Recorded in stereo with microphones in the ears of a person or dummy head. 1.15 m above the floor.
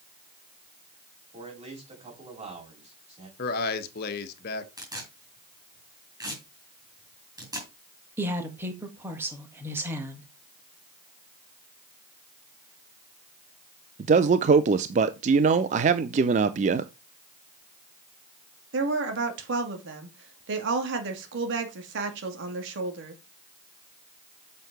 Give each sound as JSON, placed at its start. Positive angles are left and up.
{"t": 1.3, "sound": "a man speaking", "side_deg": -35, "distance_m": 5.5}
{"t": 3.4, "sound": "a man speaking", "side_deg": 55, "distance_m": 1.6}
{"t": 4.8, "sound": "tearing paper", "side_deg": -20, "distance_m": 5.0}
{"t": 8.2, "sound": "a woman speaking", "side_deg": -10, "distance_m": 2.0}
{"t": 14.0, "sound": "a man speaking", "side_deg": -40, "distance_m": 0.5}
{"t": 18.7, "sound": "a woman speaking", "side_deg": -65, "distance_m": 2.5}